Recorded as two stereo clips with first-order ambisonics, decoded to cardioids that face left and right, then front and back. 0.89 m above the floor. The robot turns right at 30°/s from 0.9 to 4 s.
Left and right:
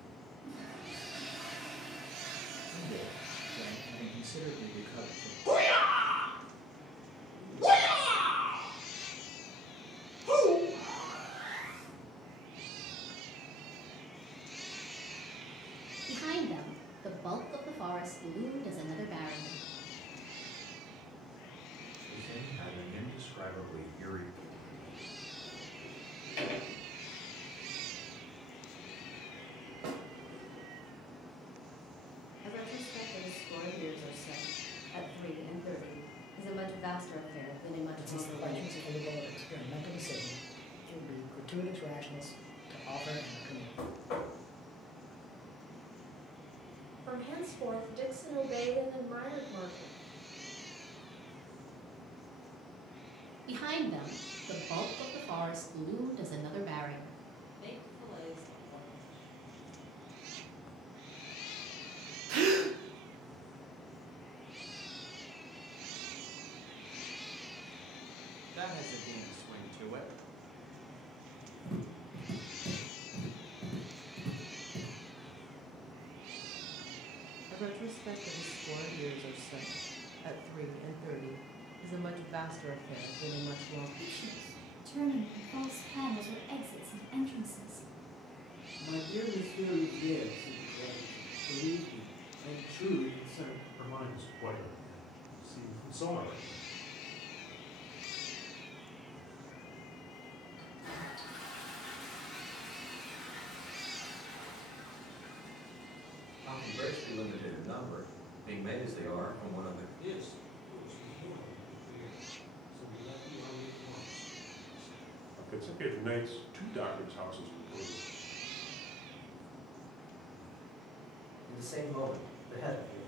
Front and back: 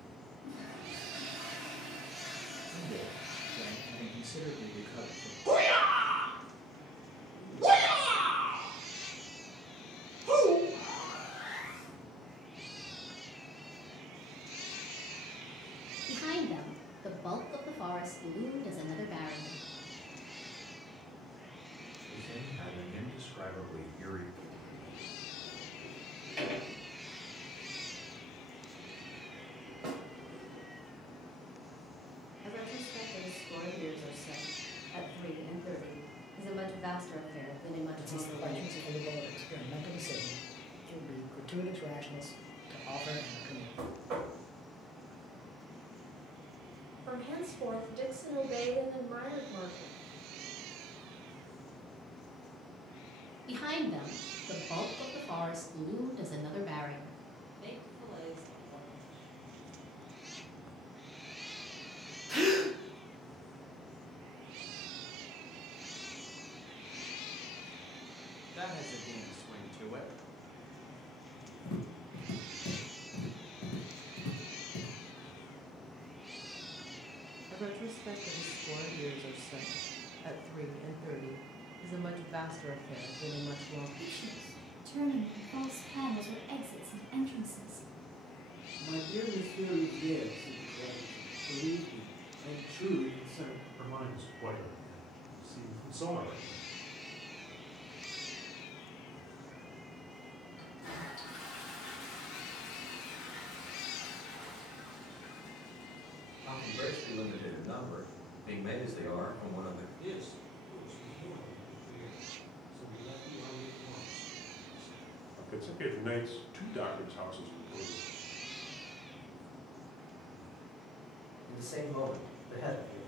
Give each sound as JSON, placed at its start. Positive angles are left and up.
{"t": 0.4, "sound": "a toilet flushing", "azimuth_deg": -50, "distance_m": 1.4}
{"t": 2.7, "sound": "a man speaking", "azimuth_deg": -130, "distance_m": 0.6}
{"t": 5.5, "sound": "a shout", "azimuth_deg": 115, "distance_m": 1.0}
{"t": 10.7, "sound": "a zipper", "azimuth_deg": -60, "distance_m": 0.9}
{"t": 16.1, "sound": "a woman speaking", "azimuth_deg": -45, "distance_m": 0.5}
{"t": 22.1, "sound": "a man speaking", "azimuth_deg": -85, "distance_m": 1.1}
{"t": 24.4, "sound": "a sliding door", "azimuth_deg": 80, "distance_m": 1.8}
{"t": 29.8, "sound": "a snare drum", "azimuth_deg": -110, "distance_m": 1.0}
{"t": 32.4, "sound": "a woman speaking", "azimuth_deg": 75, "distance_m": 0.7}
{"t": 38.0, "sound": "a man speaking", "azimuth_deg": 65, "distance_m": 0.6}
{"t": 43.8, "sound": "knocking", "azimuth_deg": 130, "distance_m": 0.8}
{"t": 47.1, "sound": "a woman speaking", "azimuth_deg": -140, "distance_m": 1.0}
{"t": 53.5, "sound": "a woman speaking", "azimuth_deg": -90, "distance_m": 0.8}
{"t": 57.6, "sound": "a woman speaking", "azimuth_deg": 95, "distance_m": 1.0}
{"t": 62.3, "sound": "a gasp", "azimuth_deg": -85, "distance_m": 0.6}
{"t": 68.5, "sound": "a woman speaking", "azimuth_deg": -85, "distance_m": 0.6}
{"t": 71.7, "sound": "tapping", "azimuth_deg": -25, "distance_m": 1.1}
{"t": 77.5, "sound": "a woman speaking", "azimuth_deg": -110, "distance_m": 0.5}
{"t": 84.0, "sound": "a woman speaking", "azimuth_deg": -155, "distance_m": 1.3}
{"t": 88.8, "sound": "a man speaking", "azimuth_deg": 85, "distance_m": 0.9}
{"t": 93.8, "sound": "a man speaking", "azimuth_deg": 115, "distance_m": 0.7}
{"t": 100.6, "sound": "a toilet flushing", "azimuth_deg": 25, "distance_m": 1.9}
{"t": 106.5, "sound": "a man speaking", "azimuth_deg": -45, "distance_m": 1.4}
{"t": 110.0, "sound": "a man speaking", "azimuth_deg": 115, "distance_m": 0.9}
{"t": 115.4, "sound": "a man speaking", "azimuth_deg": -35, "distance_m": 0.8}
{"t": 121.5, "sound": "a man speaking", "azimuth_deg": 25, "distance_m": 1.9}